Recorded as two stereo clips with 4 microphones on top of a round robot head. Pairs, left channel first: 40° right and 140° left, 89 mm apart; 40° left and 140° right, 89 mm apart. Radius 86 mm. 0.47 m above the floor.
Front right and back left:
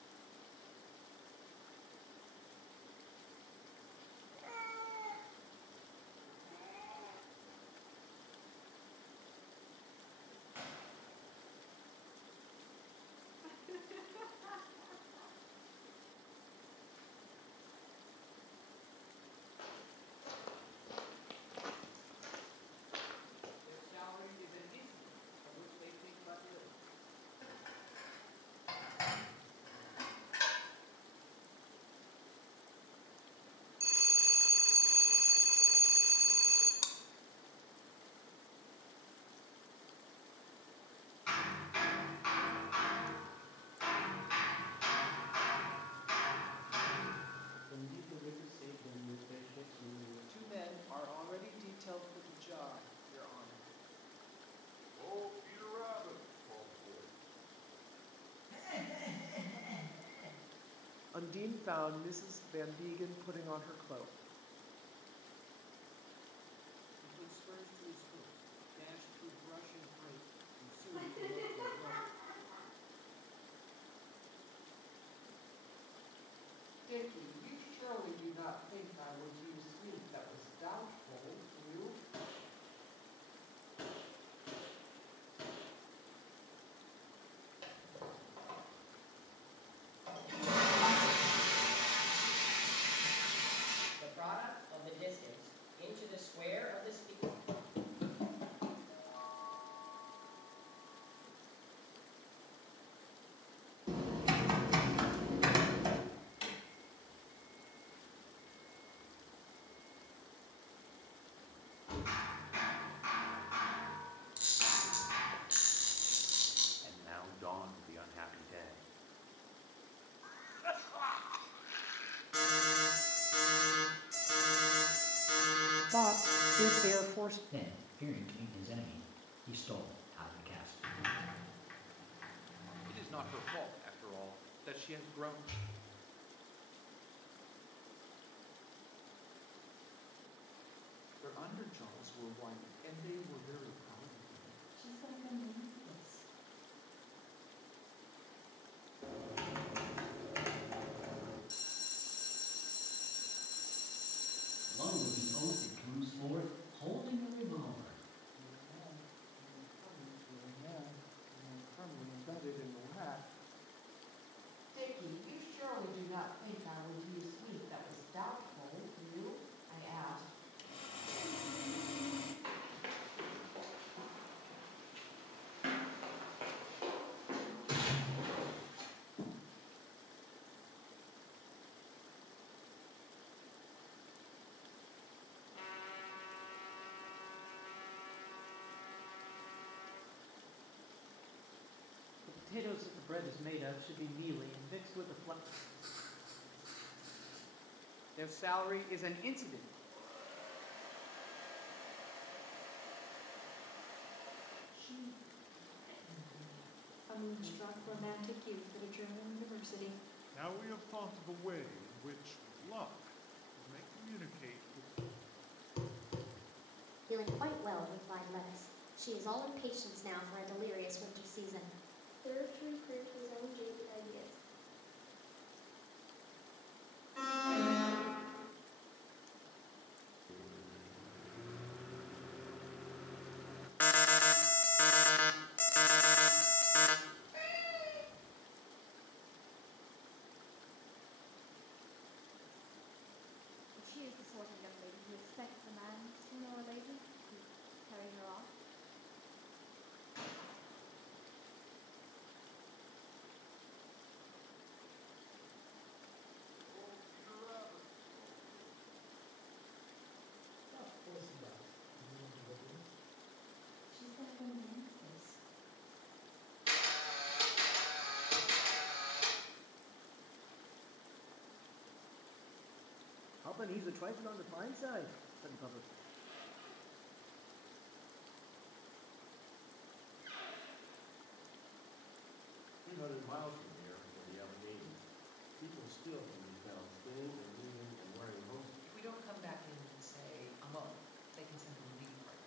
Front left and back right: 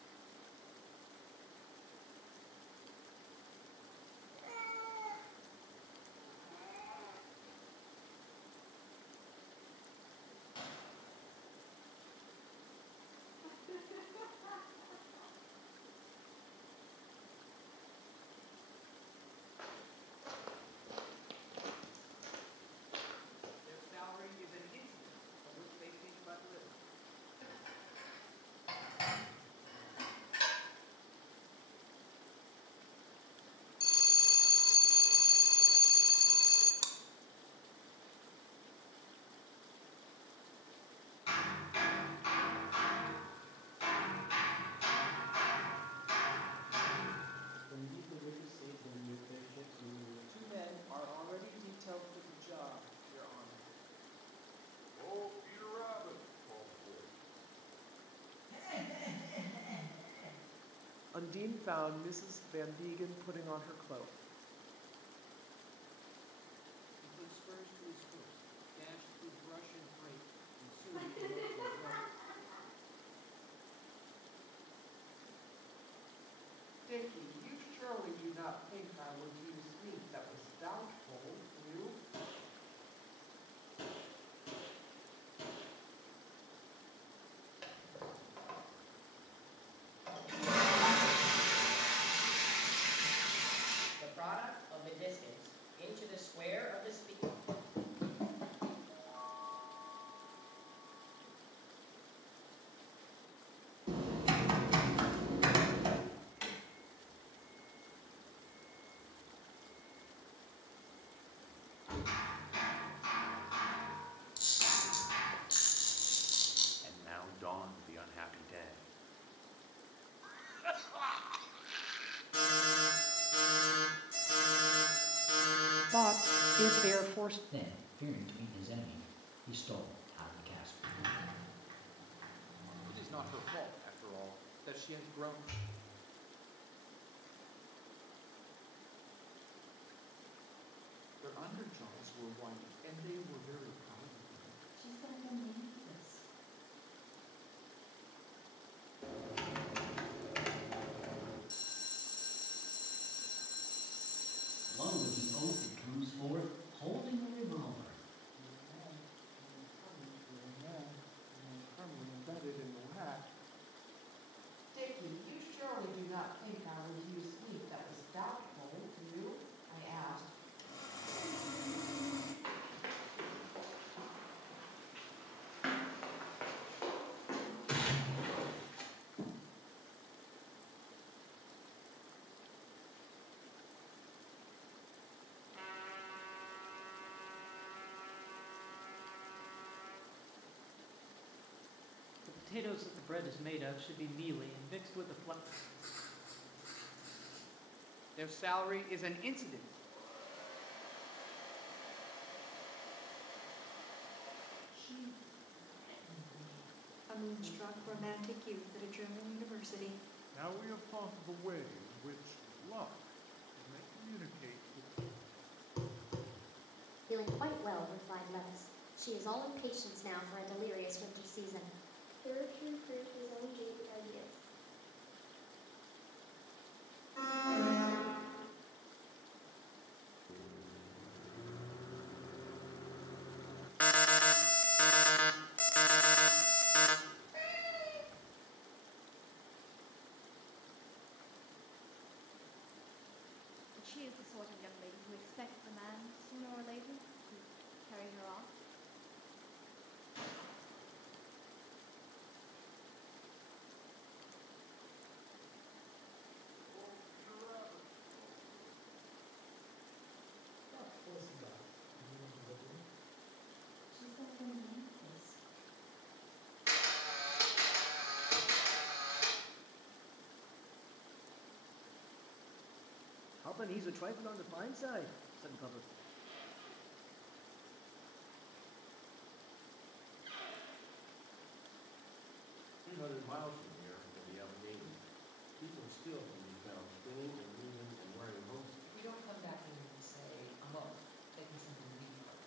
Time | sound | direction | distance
4.3 | a cat meowing | 145° right | 0.8 m
10.6 | a gunshot | 70° left | 1.7 m
13.4 | laughter | 60° left | 1.4 m
19.6 | footsteps | 40° right | 1.7 m
23.7 | a man speaking | 35° right | 1.5 m
27.4 | dishes clattering | 15° left | 2 m
33.8 | a bell | 80° left | 0.6 m
36.8 | chewing | 90° right | 0.6 m
41.3 | hammering | 40° left | 4 m
47.7 | a man speaking | 30° left | 1.6 m
50.3 | a woman speaking | 130° right | 1.5 m
55.0 | a man speaking | 90° left | 1.7 m
58.5 | laughter | 15° left | 4 m
61.1 | a woman speaking | straight behind | 0.8 m
67.0 | a man speaking | 100° left | 1.2 m
70.9 | laughter | 95° left | 2.5 m
76.9 | a woman speaking | 40° right | 1.8 m
82.1 | a gunshot | 35° left | 3.5 m
87.6 | a toilet flushing | 135° left | 2.5 m
94.0 | a man speaking | 135° left | 3.5 m
97.2 | running footsteps | 10° right | 0.7 m
98.9 | a chime | 65° right | 1.0 m
103.9 | typing on a keyboard | 175° right | 1.1 m
106.1 | an alarm | 20° right | 4 m
112.0 | hammering | 75° left | 4.5 m
114.4 | a camera shutter | 65° left | 1.3 m
116.8 | a man speaking | 125° left | 1.0 m
120.2 | a cough | 60° right | 0.8 m
122.3 | an alarm | 50° left | 4.5 m
125.9 | a woman speaking | 155° left | 0.7 m
127.5 | a man speaking | 155° right | 2.5 m
130.8 | a sliding door | 120° right | 0.8 m
132.9 | a man speaking | 145° right | 1.0 m
135.5 | a pop | 5° right | 2.5 m
141.2 | a woman speaking | 90° right | 1.3 m
144.8 | a woman speaking | 35° left | 4 m
149.0 | typing on a keyboard | 110° left | 1.4 m
151.5 | a bell | straight ahead | 0.7 m
154.7 | a man speaking | 140° left | 4.5 m
158.3 | a woman speaking | 100° left | 4.5 m
160.3 | a woman speaking | 85° right | 1.1 m
164.7 | a woman speaking | straight behind | 3.5 m
170.6 | sawing | 10° right | 0.7 m
172.4 | running footsteps | 170° left | 3 m
177.7 | a splash | 115° left | 2 m
179.2 | a thud | straight ahead | 3.5 m
185.5 | a trumpet | 60° right | 1.7 m
192.3 | a man speaking | 130° left | 0.9 m
195.4 | writing | 105° left | 2.5 m
198.2 | a man speaking | 35° right | 0.9 m
199.7 | a hair dryer | 85° left | 2.5 m
204.7 | a woman speaking | 70° left | 4 m
207.1 | a woman speaking | 50° right | 1.8 m
210.3 | a man speaking | 125° right | 0.9 m
215.0 | a thud | 15° right | 0.9 m
217.1 | a woman speaking | 90° left | 1.5 m
222.2 | a woman speaking | 15° left | 2.5 m
227.2 | an alarm | 55° left | 1.2 m
230.3 | a microwave | 50° left | 0.6 m
233.8 | an alarm | 5° right | 0.7 m
237.1 | a cat meowing | 15° right | 3 m
243.8 | a woman speaking | 120° left | 0.8 m
250.2 | a gunshot | 20° left | 3.5 m
256.6 | a man speaking | 175° right | 2 m
260.7 | a man speaking | 160° left | 3 m
263.9 | a woman speaking | 55° left | 3.5 m
266.7 | a camera shutter | 155° left | 3.5 m
273.4 | a man speaking | 115° left | 0.7 m
275.9 | a squeak | 170° right | 3 m
282.9 | a man speaking | 10° right | 1.8 m
288.9 | a woman speaking | 55° left | 1.9 m